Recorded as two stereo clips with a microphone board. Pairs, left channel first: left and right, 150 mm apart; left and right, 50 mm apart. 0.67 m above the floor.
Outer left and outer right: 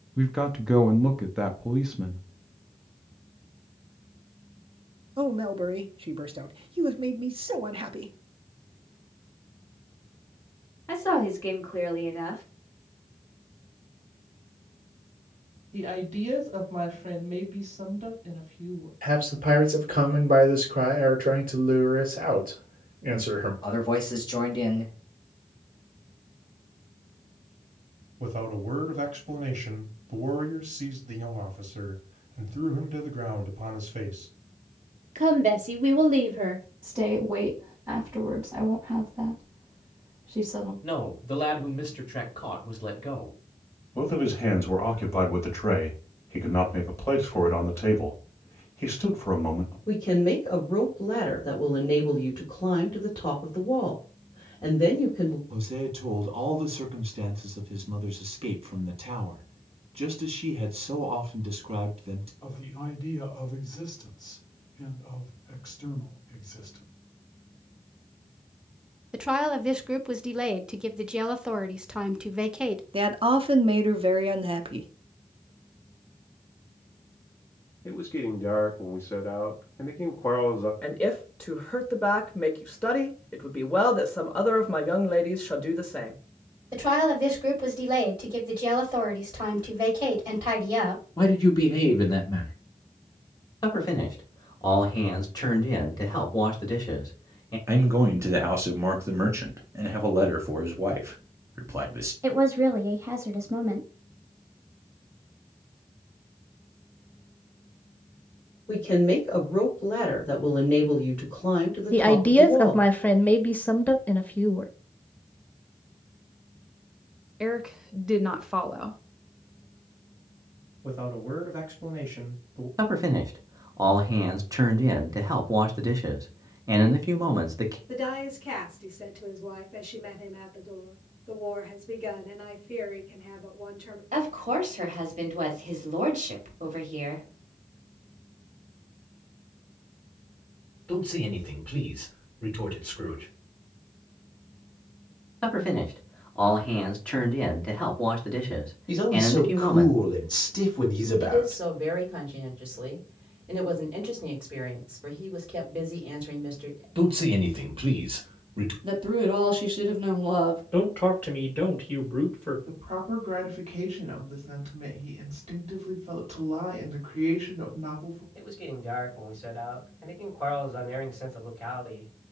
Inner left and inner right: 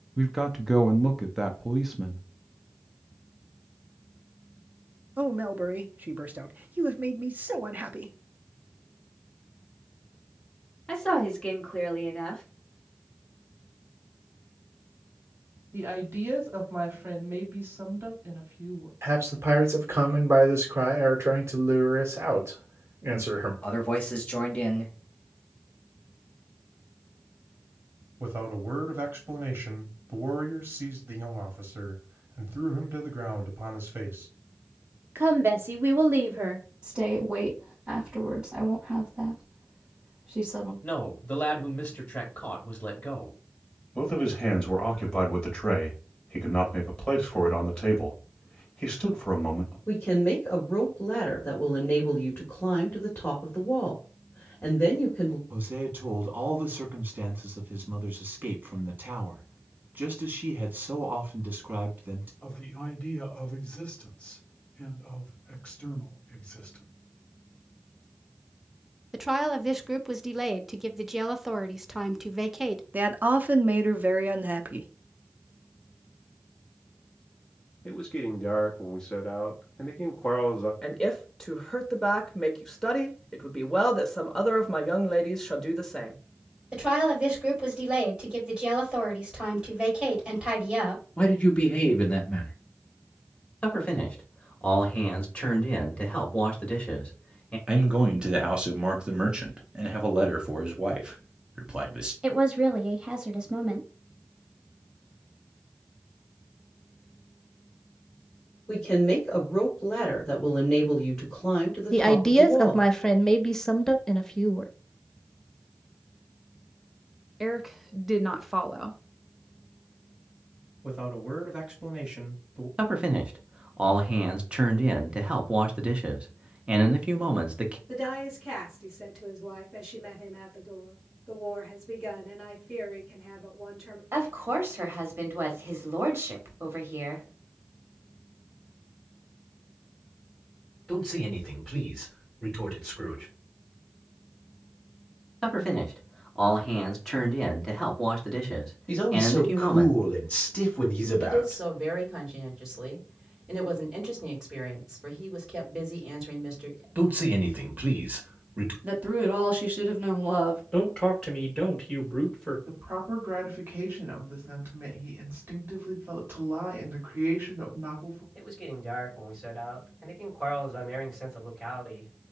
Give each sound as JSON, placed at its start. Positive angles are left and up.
{"t": 0.2, "sound": "a man speaking", "side_deg": -5, "distance_m": 0.5}
{"t": 5.2, "sound": "a man speaking", "side_deg": -35, "distance_m": 0.6}
{"t": 10.9, "sound": "a woman speaking", "side_deg": 15, "distance_m": 1.4}
{"t": 15.7, "sound": "a woman speaking", "side_deg": -50, "distance_m": 1.8}
{"t": 19.0, "sound": "a man speaking", "side_deg": -65, "distance_m": 1.4}
{"t": 23.6, "sound": "a man speaking", "side_deg": 30, "distance_m": 1.4}
{"t": 28.2, "sound": "a man speaking", "side_deg": -50, "distance_m": 1.8}
{"t": 35.1, "sound": "a woman speaking", "side_deg": -55, "distance_m": 1.3}
{"t": 36.8, "sound": "a woman speaking", "side_deg": -20, "distance_m": 3.0}
{"t": 40.8, "sound": "a man speaking", "side_deg": 35, "distance_m": 1.3}
{"t": 44.0, "sound": "a man speaking", "side_deg": 20, "distance_m": 2.5}
{"t": 49.9, "sound": "a woman speaking", "side_deg": 30, "distance_m": 1.5}
{"t": 55.5, "sound": "a man speaking", "side_deg": -40, "distance_m": 1.5}
{"t": 62.4, "sound": "a man speaking", "side_deg": 25, "distance_m": 1.8}
{"t": 69.1, "sound": "a woman speaking", "side_deg": -5, "distance_m": 0.5}
{"t": 72.9, "sound": "a woman speaking", "side_deg": -35, "distance_m": 0.6}
{"t": 77.8, "sound": "a man speaking", "side_deg": 15, "distance_m": 0.9}
{"t": 80.8, "sound": "a woman speaking", "side_deg": 10, "distance_m": 0.7}
{"t": 86.7, "sound": "a woman speaking", "side_deg": -10, "distance_m": 3.0}
{"t": 91.2, "sound": "a man speaking", "side_deg": 25, "distance_m": 0.9}
{"t": 93.6, "sound": "a man speaking", "side_deg": 25, "distance_m": 1.7}
{"t": 97.7, "sound": "a man speaking", "side_deg": -20, "distance_m": 0.9}
{"t": 102.2, "sound": "a woman speaking", "side_deg": -20, "distance_m": 0.8}
{"t": 108.7, "sound": "a woman speaking", "side_deg": 10, "distance_m": 2.0}
{"t": 111.9, "sound": "a woman speaking", "side_deg": 10, "distance_m": 0.6}
{"t": 117.4, "sound": "a woman speaking", "side_deg": -5, "distance_m": 0.7}
{"t": 120.8, "sound": "a man speaking", "side_deg": -20, "distance_m": 3.5}
{"t": 122.8, "sound": "a man speaking", "side_deg": -25, "distance_m": 0.9}
{"t": 127.9, "sound": "a woman speaking", "side_deg": -10, "distance_m": 2.5}
{"t": 134.1, "sound": "a woman speaking", "side_deg": -55, "distance_m": 1.5}
{"t": 140.9, "sound": "a man speaking", "side_deg": 10, "distance_m": 3.0}
{"t": 145.4, "sound": "a man speaking", "side_deg": 5, "distance_m": 1.7}
{"t": 148.9, "sound": "a man speaking", "side_deg": 30, "distance_m": 1.7}
{"t": 151.2, "sound": "a woman speaking", "side_deg": -10, "distance_m": 3.0}
{"t": 156.9, "sound": "a man speaking", "side_deg": -35, "distance_m": 1.4}
{"t": 158.8, "sound": "a woman speaking", "side_deg": -35, "distance_m": 1.3}
{"t": 160.7, "sound": "a man speaking", "side_deg": 10, "distance_m": 2.5}
{"t": 162.7, "sound": "a woman speaking", "side_deg": -45, "distance_m": 1.7}
{"t": 168.3, "sound": "a man speaking", "side_deg": 5, "distance_m": 3.0}